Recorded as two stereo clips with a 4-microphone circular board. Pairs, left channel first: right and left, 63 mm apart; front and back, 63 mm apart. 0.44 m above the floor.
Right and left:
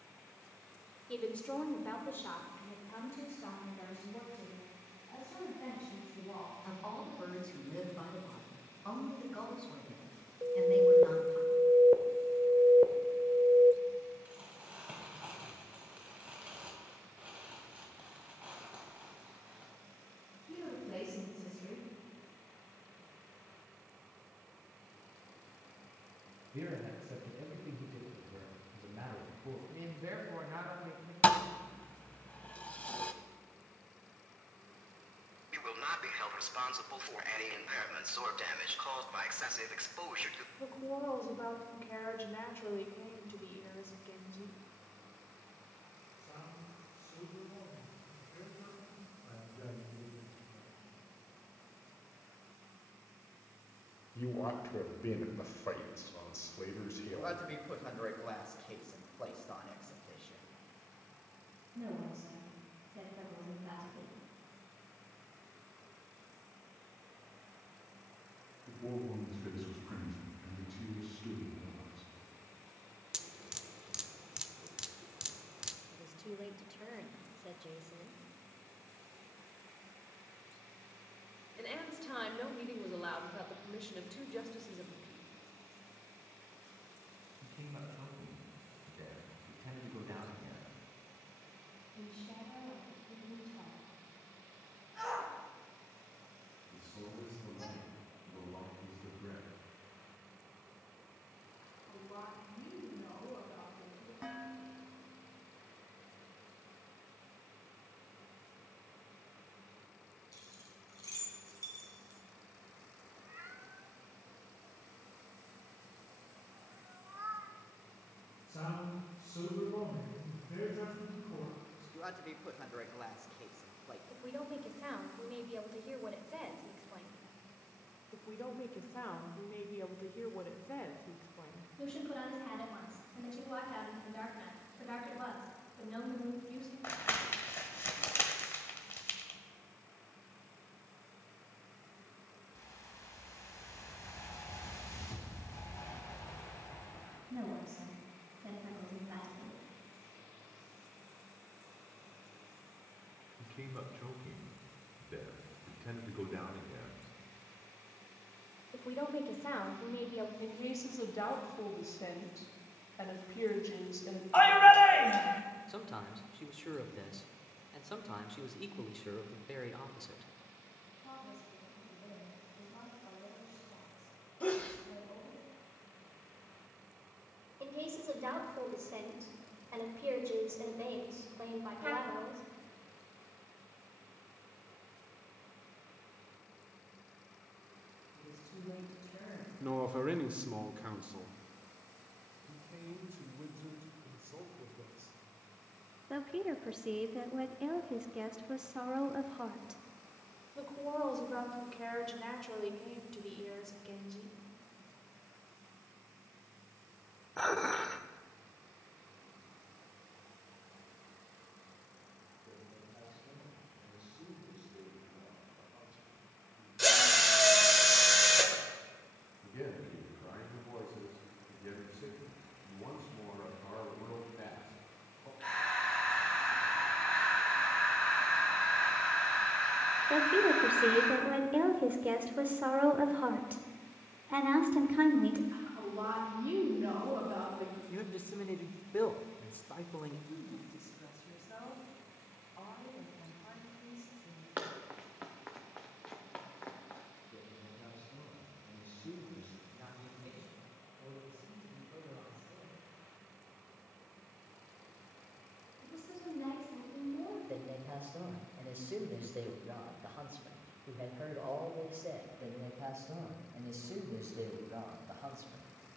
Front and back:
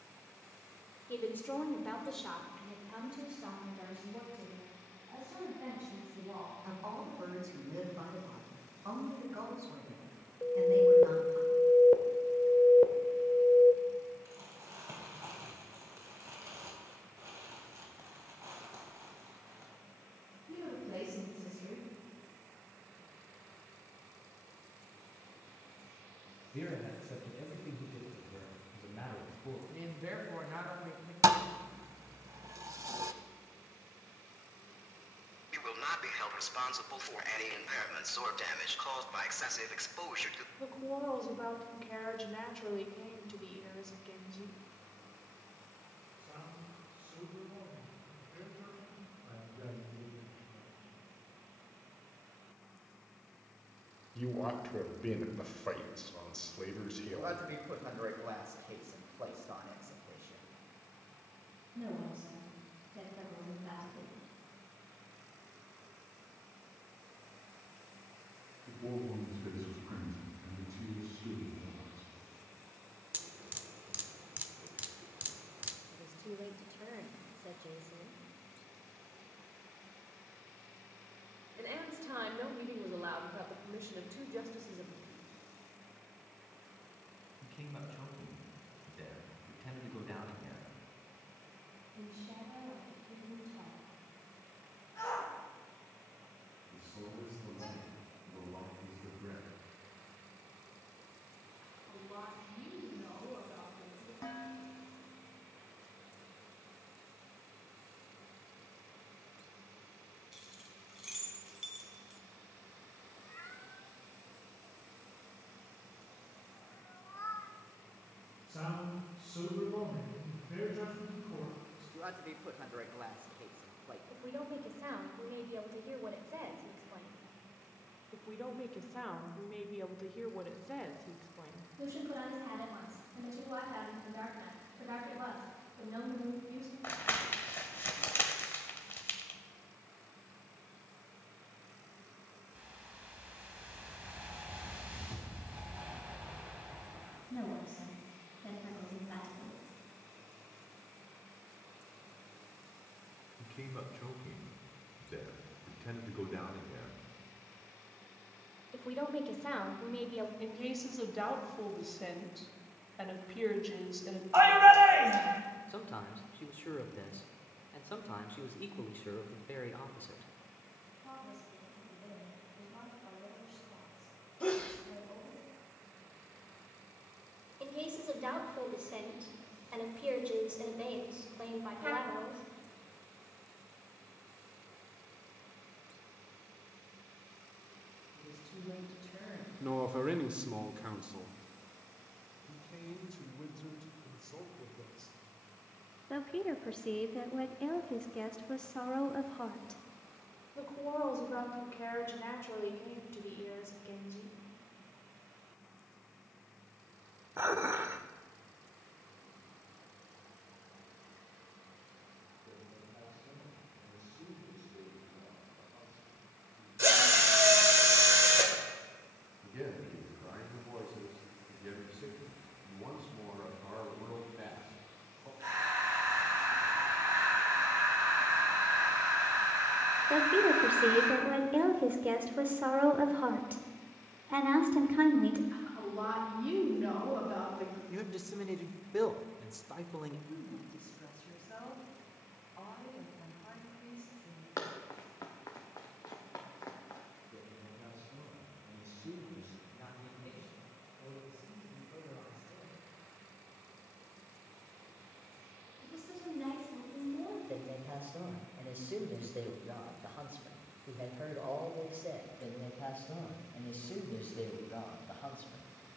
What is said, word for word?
He had been strolling about the shop, and had come to a stop to guard some work to do. A sort of bench against the wall. Of all the birds who lived by the bottom, only the gulls were there, and they were not popular. Do you know the place and its history? Viren had accepted everything he did for her as a matter of course. And therefore not only You will not be held responsible for any impairments or damage caused by excessive exposure to... The quarrels about the carriage naturally came to the ears of Genji. Sound sober woman. Very perfect. I am glad you made that connection. You ought to have been at the fight on Slater's Hill. You ought to be put under a glass case and placed on exhibition. No one, sir, said Freckles emphatically. The poor woman's face was crimson, and the tears stood in her eyes. It is too late to turn, said Jason. In Anne's time, no meeting was allowed without the permission of two justices of the peace. He came up choking there, pretended to go down again. In the shadow of the hidden tunnel. The soul is the light, the light is the breath. A lot you know about this. Sound, sober woman, fair judgment in court. You ought to be put under a glass case and placed. If we don't make a sound, we may be able to hear what it says, he explained. If we don't make a sound, we may be able to hear what it says, he explained. Lucian put on his hat at once, and the two walked out into the dark night, for dark it was, with no moon, few stars. No one, sir, said Freckles emphatically. He came up choking there, pretended to go down again. If we don't make a sound, we may be able to... In cases of doubtful descent, and of peerages, and... Are you ready? Sometimes she was sure of this, and sometimes she was equally sure of the very opposite. Paul whispered that the wind was marked by yellowish spots, spread over it. In cases of doubtful descent, and of peerages and abeyance claimed by collaterals, it is too late to turn. Nor for any small council. He came to Windsor to consult with us. Though Peter perceived that what ailed his guest was sorrow of heart. The quarrels about the carriage naturally came to the ears of Genji. Again came crying voices, again signals, and once more a car whirled past. But Peter perceived that what ailed his guest was sorrow of heart, and asked him kindly to... A lot you know about the... You have disseminated filth and stifling... Do not distress yourself. I am from High Priest's and... And a soothes, not the impatient. Though it seems to be further on still. It was such a nice looking morning. Then they passed on, and as soon as they were gone, the huntsman, who had heard all they said, then they passed on, and as soon as they were gone, the huntsman,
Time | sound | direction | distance
1.1 | a woman speaking | 20° right | 1.8 m
6.6 | a woman speaking | 160° right | 4 m
10.4 | an alarm | 65° left | 0.8 m
14.2 | crumpling | 155° left | 3 m
20.5 | a woman speaking | 165° right | 4.5 m
26.5 | a man speaking | 80° left | 2 m
29.7 | a man speaking | 120° left | 3 m
31.2 | a thud | 155° right | 0.6 m
35.5 | a man speaking | 90° left | 0.8 m
40.6 | a woman speaking | 75° right | 1.6 m
46.2 | a man speaking | 120° right | 6 m
49.2 | a man speaking | 145° right | 4.5 m
54.1 | a man speaking | 80° right | 1.6 m
57.1 | a man speaking | 165° right | 2.0 m
61.8 | a woman speaking | 130° left | 6 m
68.7 | a man speaking | straight behind | 7 m
73.1 | dripping | 155° left | 0.7 m
75.9 | a woman speaking | 170° left | 1.1 m
81.6 | a woman speaking | 170° right | 1.6 m
87.4 | a man speaking | 90° left | 3 m
92.0 | a woman speaking | 160° right | 2.5 m
95.0 | a shout | 5° left | 2.5 m
96.7 | a man speaking | 135° right | 4.5 m
101.6 | a woman speaking | 85° right | 5 m
104.2 | dishes clattering | 20° left | 1.7 m
110.3 | keys jangling | 95° right | 2.5 m
113.2 | a cat meowing | 45° left | 0.7 m
118.5 | a man speaking | 85° right | 5 m
121.9 | a man speaking | 165° right | 0.9 m
124.1 | a woman speaking | 165° left | 1.6 m
128.1 | a woman speaking | 80° right | 0.9 m
131.8 | a woman speaking | 165° right | 5.5 m
136.8 | crumpling | 45° right | 1.2 m
142.6 | a whoosh | 115° right | 1.9 m
147.3 | a woman speaking | 70° left | 6.5 m
153.4 | a man speaking | 100° left | 1.4 m
158.7 | a woman speaking | 75° right | 1.3 m
160.4 | a woman speaking | 85° right | 1.7 m
164.3 | a shout | 150° right | 1.9 m
165.7 | a man speaking | 10° right | 1.1 m
171.0 | a woman speaking | 85° right | 3 m
174.4 | a sneeze | 50° right | 1.2 m
177.6 | a woman speaking | 120° left | 2 m
181.8 | a trumpet | 135° left | 1.1 m
188.1 | a woman speaking | 90° right | 6 m
189.6 | a man speaking | 135° left | 0.9 m
192.5 | a man speaking | 75° left | 1.6 m
196.1 | a woman speaking | 40° left | 0.7 m
200.6 | a woman speaking | 10° right | 1.7 m
207.4 | dishes clattering | 170° right | 0.6 m
212.4 | a man speaking | 155° left | 7 m
216.8 | a drill | straight behind | 1.7 m
219.4 | a man speaking | 115° right | 2.5 m
225.4 | breathing | 160° right | 3.5 m
230.1 | a woman speaking | 135° left | 1.1 m
235.5 | a woman speaking | 110° left | 6.5 m
237.9 | a man speaking | 90° right | 0.8 m
240.3 | a woman speaking | 60° right | 3.5 m
244.6 | running footsteps | 35° left | 1.9 m
247.3 | a man speaking | 145° right | 3.5 m
249.7 | a man speaking | 45° left | 5 m
255.8 | a woman speaking | 95° right | 6.5 m
257.5 | a man speaking | 135° left | 1.8 m
262.4 | a man speaking | 60° left | 1.9 m